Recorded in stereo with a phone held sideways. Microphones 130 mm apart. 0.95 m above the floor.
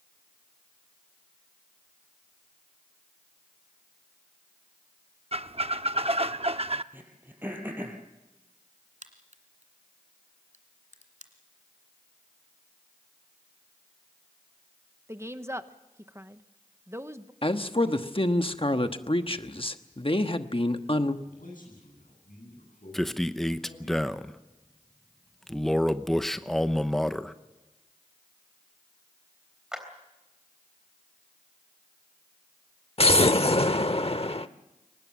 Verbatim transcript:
The game's up, he cried. Those As for the thin scarlet breeches, they had been un... fifty-eight down. Laura Bush alma mater.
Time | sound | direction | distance
5.3 | a squeak | 45° right (ahead or behind) | 0.6 m
6.9 | throat clearing | 15° right (ahead or behind) | 4 m
9.0 | a crack | 65° right (ahead or behind) | 2.0 m
15.1 | a woman speaking | 20° right (ahead or behind) | 1.0 m
17.4 | a man speaking | 40° left (ahead or behind) | 1.2 m
21.2 | a man speaking | 80° left | 10 m
22.9 | a man speaking | 5° left (ahead or behind) | 0.9 m
29.7 | a clap | 5° right (ahead or behind) | 3.5 m
33.0 | an explosion | 45° left (ahead or behind) | 0.8 m